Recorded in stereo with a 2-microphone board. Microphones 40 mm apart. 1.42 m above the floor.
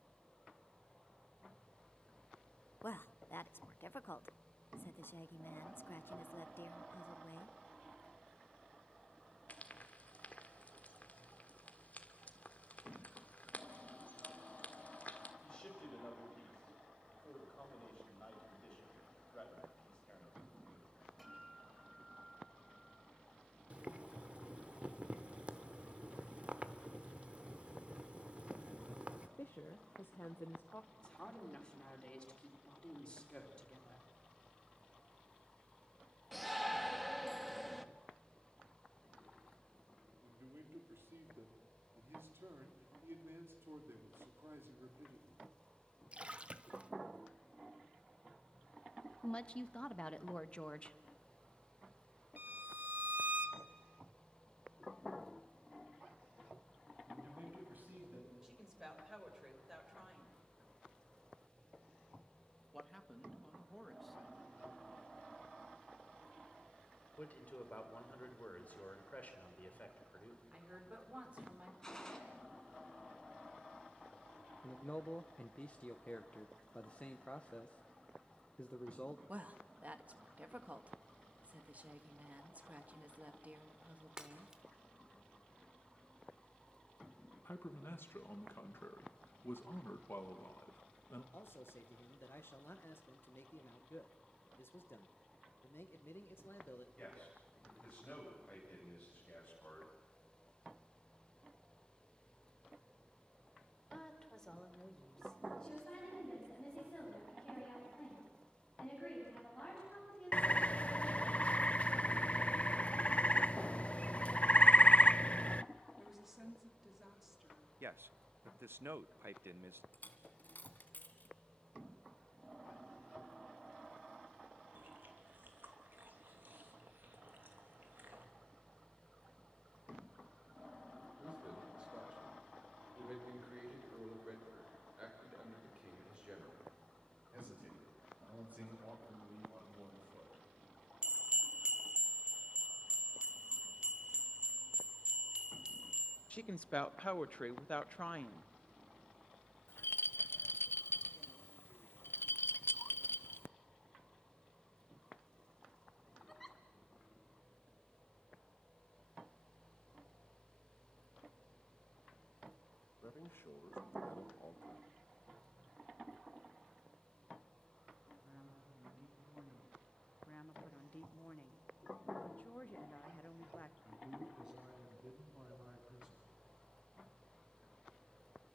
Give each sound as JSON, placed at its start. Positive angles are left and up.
{"t": 2.8, "sound": "a woman speaking", "side_deg": 70, "distance_m": 0.7}
{"t": 9.5, "sound": "frying", "side_deg": 40, "distance_m": 1.8}
{"t": 15.4, "sound": "a man speaking", "side_deg": 25, "distance_m": 6.5}
{"t": 21.2, "sound": "a guitar", "side_deg": 0, "distance_m": 7.5}
{"t": 23.7, "sound": "boiling", "side_deg": -35, "distance_m": 1.2}
{"t": 29.4, "sound": "a woman speaking", "side_deg": 60, "distance_m": 1.1}
{"t": 31.0, "sound": "a woman speaking", "side_deg": 25, "distance_m": 4.5}
{"t": 36.3, "sound": "a shout", "side_deg": -5, "distance_m": 2.0}
{"t": 40.2, "sound": "a man speaking", "side_deg": -80, "distance_m": 4.0}
{"t": 46.1, "sound": "a splash", "side_deg": -30, "distance_m": 0.9}
{"t": 49.2, "sound": "a woman speaking", "side_deg": 30, "distance_m": 1.3}
{"t": 52.4, "sound": "a violin", "side_deg": -50, "distance_m": 1.3}
{"t": 57.1, "sound": "a man speaking", "side_deg": -50, "distance_m": 8.0}
{"t": 58.4, "sound": "a woman speaking", "side_deg": -15, "distance_m": 6.0}
{"t": 62.7, "sound": "a man speaking", "side_deg": 5, "distance_m": 2.5}
{"t": 67.2, "sound": "a man speaking", "side_deg": 40, "distance_m": 4.5}
{"t": 70.5, "sound": "a woman speaking", "side_deg": -30, "distance_m": 6.0}
{"t": 71.8, "sound": "a gunshot", "side_deg": 15, "distance_m": 3.0}
{"t": 74.6, "sound": "a man speaking", "side_deg": 35, "distance_m": 1.0}
{"t": 79.3, "sound": "a woman speaking", "side_deg": -40, "distance_m": 1.9}
{"t": 84.2, "sound": "breaking glass", "side_deg": -20, "distance_m": 2.5}
{"t": 87.5, "sound": "a man speaking", "side_deg": 70, "distance_m": 1.6}
{"t": 91.3, "sound": "a man speaking", "side_deg": 75, "distance_m": 1.6}
{"t": 97.0, "sound": "a man speaking", "side_deg": 25, "distance_m": 9.0}
{"t": 103.9, "sound": "a woman speaking", "side_deg": 15, "distance_m": 4.5}
{"t": 105.5, "sound": "a woman speaking", "side_deg": 15, "distance_m": 10.0}
{"t": 110.3, "sound": "a bird", "side_deg": 35, "distance_m": 0.5}
{"t": 116.0, "sound": "a woman speaking", "side_deg": -10, "distance_m": 4.0}
{"t": 117.8, "sound": "a man speaking", "side_deg": -75, "distance_m": 0.7}
{"t": 119.9, "sound": "a dropped coin", "side_deg": 45, "distance_m": 2.0}
{"t": 124.8, "sound": "chewing", "side_deg": -55, "distance_m": 3.0}
{"t": 131.2, "sound": "a man speaking", "side_deg": -25, "distance_m": 5.5}
{"t": 137.3, "sound": "a man speaking", "side_deg": -40, "distance_m": 8.0}
{"t": 141.0, "sound": "a bell", "side_deg": -25, "distance_m": 2.0}
{"t": 146.3, "sound": "a woman speaking", "side_deg": 35, "distance_m": 0.7}
{"t": 149.7, "sound": "a rattle", "side_deg": 70, "distance_m": 0.6}
{"t": 156.3, "sound": "a giggle", "side_deg": 5, "distance_m": 2.5}
{"t": 163.0, "sound": "a man speaking", "side_deg": 75, "distance_m": 1.5}
{"t": 168.2, "sound": "a woman speaking", "side_deg": -25, "distance_m": 9.5}
{"t": 170.3, "sound": "a woman speaking", "side_deg": 40, "distance_m": 1.4}
{"t": 173.8, "sound": "a man speaking", "side_deg": -30, "distance_m": 9.0}